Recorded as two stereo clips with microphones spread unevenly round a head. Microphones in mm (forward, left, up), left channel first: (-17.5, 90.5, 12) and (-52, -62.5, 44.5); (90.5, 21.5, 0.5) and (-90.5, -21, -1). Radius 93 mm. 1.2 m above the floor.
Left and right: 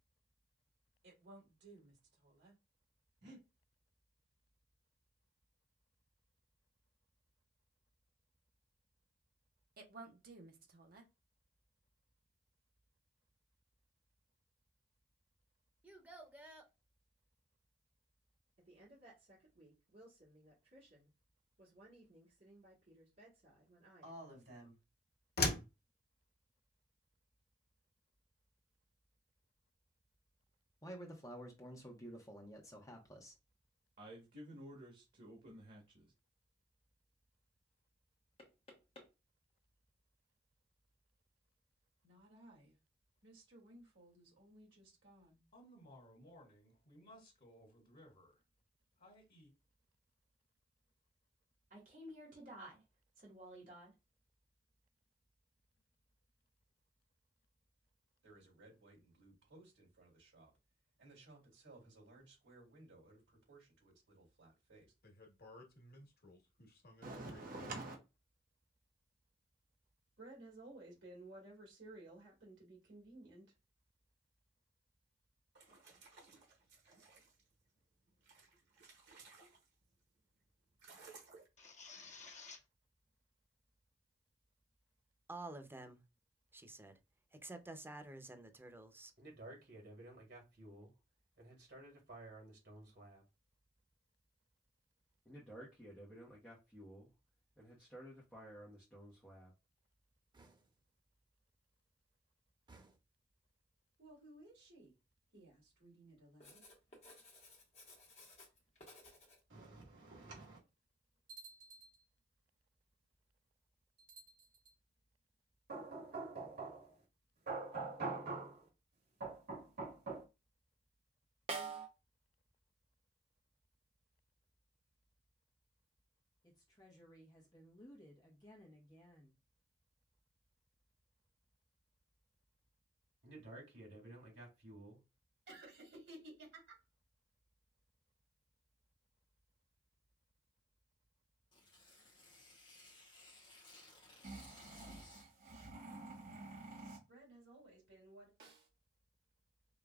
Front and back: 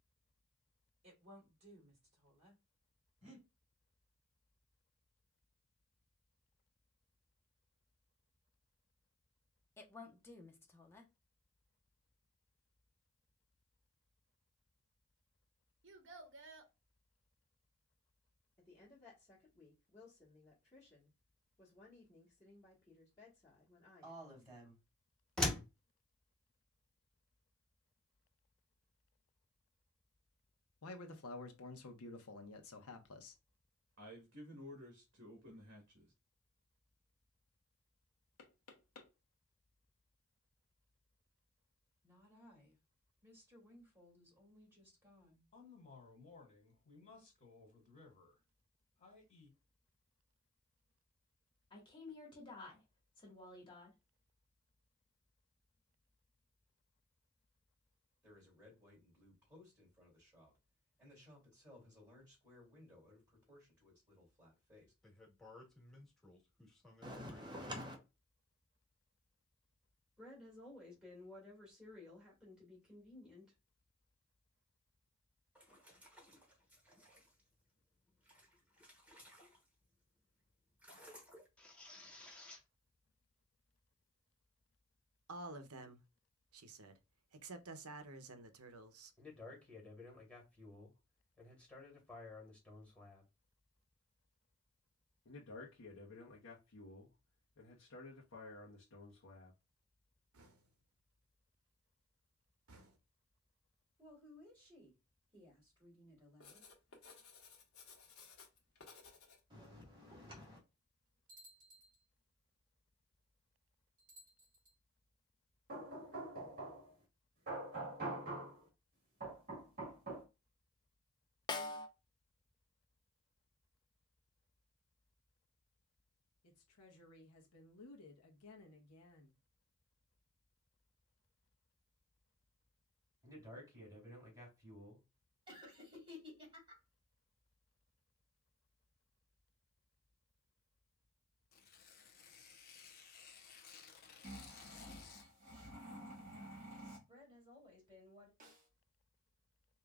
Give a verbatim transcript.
It won't do, Mister Toller. It won't do, Mister Toller. You go, girl. At the end of that second week, Wilson, the electrician, was one evening sitting by Peter's bedside when I... All of them. Why were the flowers born so beautiful and yet so hapless? I've given orders to open the hatches. Not I. Mister Wingfold is only just gone. On the morrow morning, we must go over the river, that is... I came here to die, said Wally Dodd. There is a red, white, and blue post in front of the shop, and the shop itself has a large square window out of proportion to its little flat face. They had bards and minstrels who sung it. Bread has always been whatever cereal happened to be convenient. All of them, she said, except us otters and the turtles. In the dark, he had evidently got fuel and had started a fire on the stone slab. In the dark, he had evidently got fuel and had started a fire on the stone slab. Well, who is she? He asked, reading it aloud. Its treasury has been looted again and again. In the dark, he had evidently got fuel. Yeah. Bread has always been what...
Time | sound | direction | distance
1.0 | a woman speaking | 110° right | 3 m
3.2 | breathing | 110° right | 3.5 m
9.8 | a woman speaking | 65° right | 0.9 m
15.8 | a child speaking | 175° right | 0.8 m
18.6 | a woman speaking | 60° right | 1.5 m
24.0 | a man speaking | 90° right | 3.5 m
25.4 | a door slam | 100° left | 1.1 m
30.8 | a man speaking | 10° left | 1.0 m
34.0 | a man speaking | 135° right | 1.3 m
38.4 | knocking | 20° left | 1.1 m
42.0 | a woman speaking | 90° right | 2.5 m
45.5 | a man speaking | 65° left | 1.4 m
51.7 | a woman speaking | 55° right | 1.6 m
58.2 | a man speaking | 85° right | 3 m
65.0 | a man speaking | 100° left | 1.2 m
67.0 | a bell | 100° right | 0.8 m
70.2 | a woman speaking | 80° right | 2 m
75.5 | a splash | 85° right | 1.4 m
81.6 | tearing paper | 95° left | 0.9 m
85.3 | a man speaking | straight behind | 0.7 m
89.2 | a man speaking | 70° right | 2 m
95.2 | a man speaking | 5° right | 1.0 m
100.3 | knocking | 170° right | 0.8 m
104.0 | a woman speaking | 90° right | 3 m
106.4 | writing | 25° left | 1.3 m
109.5 | a bell | 100° right | 1.7 m
111.3 | a bell | 120° right | 2.5 m
115.7 | knocking | 125° right | 2.0 m
121.5 | a snare drum | 50° right | 0.6 m
126.4 | a woman speaking | 5° left | 1.0 m
133.2 | a man speaking | 95° right | 3.5 m
135.5 | laughter | 105° right | 2.5 m
141.5 | tearing paper | 5° left | 0.8 m
144.2 | snoring | 120° right | 3 m
147.1 | a woman speaking | 100° right | 3 m
148.4 | a snare drum | 120° right | 1.1 m